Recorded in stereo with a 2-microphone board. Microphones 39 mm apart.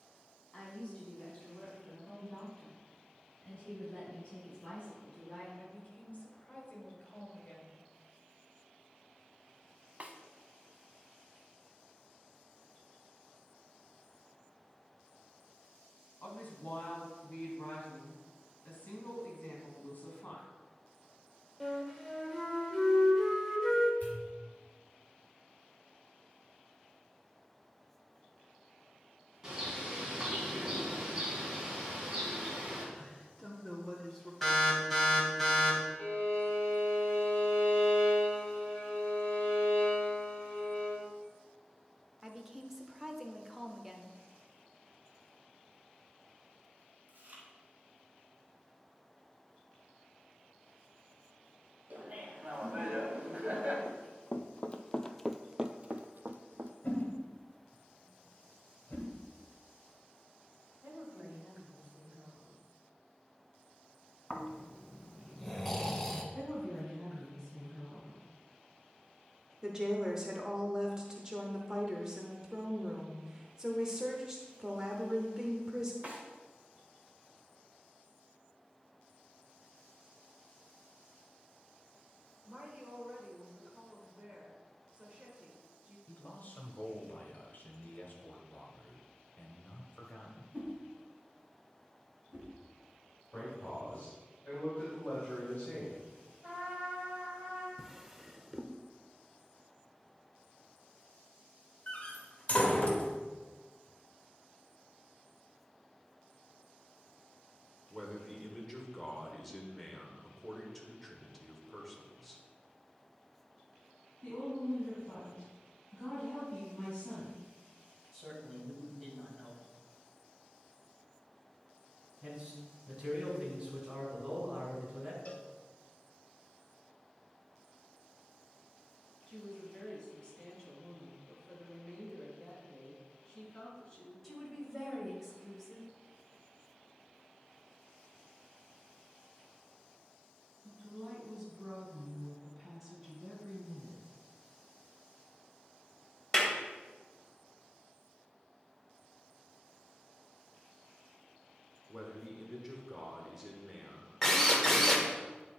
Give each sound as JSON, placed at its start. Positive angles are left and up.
{"t": 0.5, "sound": "a woman speaking", "side_deg": 30, "distance_m": 2.5}
{"t": 5.6, "sound": "a woman speaking", "side_deg": 40, "distance_m": 2.5}
{"t": 10.0, "sound": "a snare drum", "side_deg": -40, "distance_m": 0.8}
{"t": 16.2, "sound": "a woman speaking", "side_deg": 50, "distance_m": 2.5}
{"t": 21.6, "sound": "a flute", "side_deg": 5, "distance_m": 1.2}
{"t": 24.0, "sound": "a pop", "side_deg": 35, "distance_m": 3.0}
{"t": 29.4, "sound": "a bird", "side_deg": -15, "distance_m": 3.0}
{"t": 32.9, "sound": "a man speaking", "side_deg": 10, "distance_m": 0.9}
{"t": 34.4, "sound": "an alarm", "side_deg": 5, "distance_m": 2.5}
{"t": 36.0, "sound": "a violin", "side_deg": 40, "distance_m": 1.8}
{"t": 42.2, "sound": "a woman speaking", "side_deg": -10, "distance_m": 0.8}
{"t": 47.1, "sound": "chewing", "side_deg": -50, "distance_m": 2.5}
{"t": 51.9, "sound": "laughter", "side_deg": -45, "distance_m": 2.0}
{"t": 53.9, "sound": "running footsteps", "side_deg": 55, "distance_m": 1.0}
{"t": 56.8, "sound": "a whoosh", "side_deg": 45, "distance_m": 1.9}
{"t": 60.8, "sound": "a woman speaking", "side_deg": -60, "distance_m": 2.5}
{"t": 64.3, "sound": "snoring", "side_deg": 10, "distance_m": 1.1}
{"t": 66.3, "sound": "a woman speaking", "side_deg": 5, "distance_m": 3.5}
{"t": 69.6, "sound": "a woman speaking", "side_deg": -20, "distance_m": 0.8}
{"t": 76.0, "sound": "a snare drum", "side_deg": -35, "distance_m": 1.8}
{"t": 82.5, "sound": "a woman speaking", "side_deg": -25, "distance_m": 1.6}
{"t": 86.1, "sound": "a man speaking", "side_deg": 50, "distance_m": 1.4}
{"t": 90.5, "sound": "a whoosh", "side_deg": -25, "distance_m": 3.0}
{"t": 93.3, "sound": "a man speaking", "side_deg": 40, "distance_m": 2.5}
{"t": 96.4, "sound": "a trumpet", "side_deg": -40, "distance_m": 3.0}
{"t": 97.8, "sound": "a drawer", "side_deg": -10, "distance_m": 0.6}
{"t": 101.9, "sound": "a door slam", "side_deg": 35, "distance_m": 1.1}
{"t": 107.9, "sound": "a man speaking", "side_deg": 0, "distance_m": 1.4}
{"t": 114.2, "sound": "a woman speaking", "side_deg": 35, "distance_m": 3.0}
{"t": 118.1, "sound": "a man speaking", "side_deg": 10, "distance_m": 3.0}
{"t": 122.2, "sound": "a man speaking", "side_deg": -25, "distance_m": 3.5}
{"t": 125.2, "sound": "a cowbell", "side_deg": 40, "distance_m": 0.7}
{"t": 129.3, "sound": "a woman speaking", "side_deg": 20, "distance_m": 3.0}
{"t": 134.2, "sound": "a woman speaking", "side_deg": 0, "distance_m": 2.5}
{"t": 140.6, "sound": "a woman speaking", "side_deg": -5, "distance_m": 3.0}
{"t": 146.3, "sound": "a clap", "side_deg": 15, "distance_m": 1.2}
{"t": 151.9, "sound": "a man speaking", "side_deg": -15, "distance_m": 1.0}
{"t": 154.2, "sound": "a drill", "side_deg": 10, "distance_m": 1.2}